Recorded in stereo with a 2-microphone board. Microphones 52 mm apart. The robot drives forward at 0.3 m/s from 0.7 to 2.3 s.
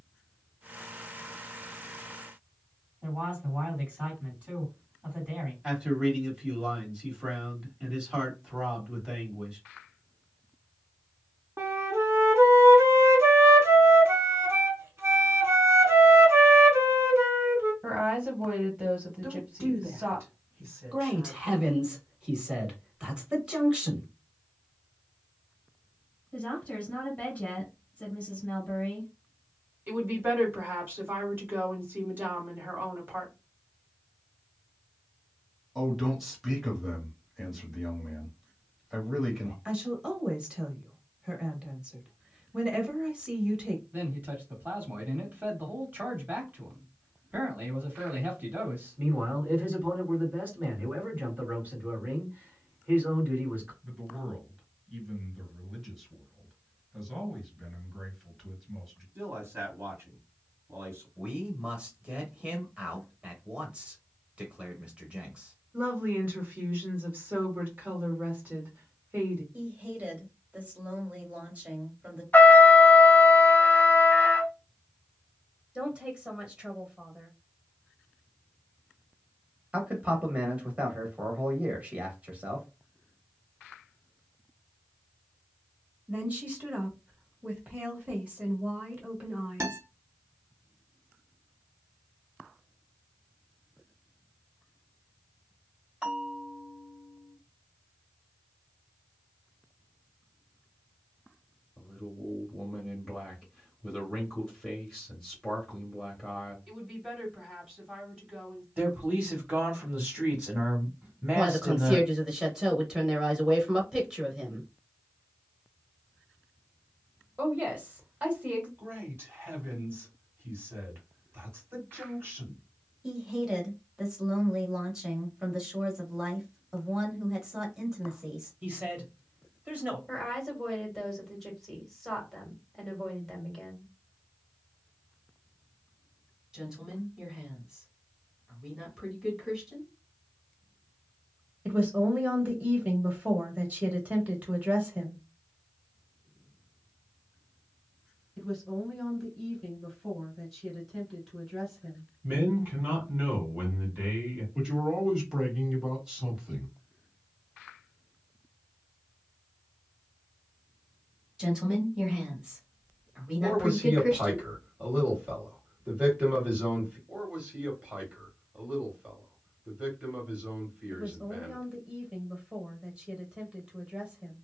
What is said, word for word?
There was the wild excitement, too, of the daring. After reading a few lines, he frowned, and his heart throbbed with anguish. Her eyes avoided those of the Don't gypsy. Do that, Stop. He said. Great sharply. Heavens, he said. That's the junction. The doctor is not in bed yet, said Missus Melbury. It would be better, perhaps, if I were to go and see Madame in her own apartment. Oh, don't speak of them, answered the young man. I really can... I shall always tell you, her aunt answered. Whenever I see you take... Then he touched the plasmoid, and it fed the whole charge back to him. Apparently, it was a fairly hefty dose. Meanwhile, if his opponent were the best man who ever jumped the ropes into a ring, his own duty was... But the world, even the religious world, has always been ungrateful to its most... Still, I sat watching, while I... We must get him out at once, declared Mister Jenks. Lovely interfusions of sobered color rested, fading. He hated this lonely launching from the... Don't take so much trouble, Father. How could Papa manage without her for a whole year, she asked herself. Then she stood up, with pale face and wide-open eyes. A little old woman in black, with a wrinkled face and sparkling black eyes. It would be better, perhaps, if I were to go and... Their police have gone from the streets and are massed. Why, the concierges the... of the chateau would turn their eyes away from a picture of him. Oh, yes, I see it. Great heavens, he said. That's the junction. He hated this lonely launching from the shores of life of one who had sought intimacies. He said, there's no... Her eyes avoided those of the gypsy, sought them, and avoided them again. Gentlemen, your hands. Are we not pretty good Christian? It was only on the evening before that she had attempted to address him. It was only on the evening before that she had attempted to address him. Men cannot know when the day... But you are always bragging about something. Gentlemen, your hands. Are we not pretty good Christian? Or was he a piker, a little fellow, the victim of his own... Or was he a piker, a little fellow, the victim of his own fears and vanity? It was only on the evening before that she had attempted to address him.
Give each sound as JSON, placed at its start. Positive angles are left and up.
{"t": 3.0, "sound": "a man speaking", "side_deg": -30, "distance_m": 1.9}
{"t": 5.6, "sound": "a man speaking", "side_deg": -15, "distance_m": 1.4}
{"t": 11.6, "sound": "a flute", "side_deg": -60, "distance_m": 0.7}
{"t": 17.8, "sound": "a woman speaking", "side_deg": -30, "distance_m": 1.2}
{"t": 19.2, "sound": "a woman speaking", "side_deg": -50, "distance_m": 1.7}
{"t": 20.9, "sound": "a man speaking", "side_deg": -15, "distance_m": 1.0}
{"t": 26.3, "sound": "a woman speaking", "side_deg": 25, "distance_m": 1.5}
{"t": 29.9, "sound": "a woman speaking", "side_deg": -45, "distance_m": 1.5}
{"t": 35.8, "sound": "a man speaking", "side_deg": -5, "distance_m": 1.3}
{"t": 39.6, "sound": "a woman speaking", "side_deg": -15, "distance_m": 1.0}
{"t": 43.9, "sound": "a man speaking", "side_deg": -40, "distance_m": 1.4}
{"t": 49.0, "sound": "a man speaking", "side_deg": -35, "distance_m": 1.7}
{"t": 53.8, "sound": "a man speaking", "side_deg": 0, "distance_m": 1.9}
{"t": 59.1, "sound": "a man speaking", "side_deg": -55, "distance_m": 1.5}
{"t": 61.2, "sound": "a man speaking", "side_deg": -20, "distance_m": 1.0}
{"t": 65.7, "sound": "a woman speaking", "side_deg": -35, "distance_m": 1.3}
{"t": 69.5, "sound": "a woman speaking", "side_deg": -30, "distance_m": 1.6}
{"t": 72.3, "sound": "a trumpet", "side_deg": 40, "distance_m": 0.7}
{"t": 75.8, "sound": "a woman speaking", "side_deg": -20, "distance_m": 0.9}
{"t": 79.7, "sound": "a man speaking", "side_deg": -30, "distance_m": 1.0}
{"t": 86.1, "sound": "a woman speaking", "side_deg": -30, "distance_m": 1.2}
{"t": 89.6, "sound": "a guitar", "side_deg": -60, "distance_m": 0.9}
{"t": 96.0, "sound": "a bell", "side_deg": -15, "distance_m": 1.8}
{"t": 101.8, "sound": "a man speaking", "side_deg": 10, "distance_m": 1.2}
{"t": 106.7, "sound": "a woman speaking", "side_deg": -10, "distance_m": 1.9}
{"t": 108.8, "sound": "a man speaking", "side_deg": -25, "distance_m": 1.1}
{"t": 111.3, "sound": "a woman speaking", "side_deg": -10, "distance_m": 1.0}
{"t": 117.4, "sound": "a woman speaking", "side_deg": -35, "distance_m": 1.4}
{"t": 118.8, "sound": "a man speaking", "side_deg": -50, "distance_m": 1.6}
{"t": 123.0, "sound": "a woman speaking", "side_deg": -10, "distance_m": 1.0}
{"t": 128.6, "sound": "a man speaking", "side_deg": -30, "distance_m": 1.5}
{"t": 130.1, "sound": "a woman speaking", "side_deg": 0, "distance_m": 1.4}
{"t": 136.5, "sound": "a woman speaking", "side_deg": -10, "distance_m": 1.4}
{"t": 141.7, "sound": "a woman speaking", "side_deg": -30, "distance_m": 1.1}
{"t": 148.4, "sound": "a woman speaking", "side_deg": 5, "distance_m": 1.8}
{"t": 152.2, "sound": "a man speaking", "side_deg": -40, "distance_m": 1.7}
{"t": 154.6, "sound": "a man speaking", "side_deg": -10, "distance_m": 1.5}
{"t": 161.4, "sound": "a woman speaking", "side_deg": -15, "distance_m": 1.1}
{"t": 163.4, "sound": "a man speaking", "side_deg": -25, "distance_m": 1.7}
{"t": 167.1, "sound": "a man speaking", "side_deg": -30, "distance_m": 1.1}
{"t": 170.9, "sound": "a woman speaking", "side_deg": -20, "distance_m": 0.9}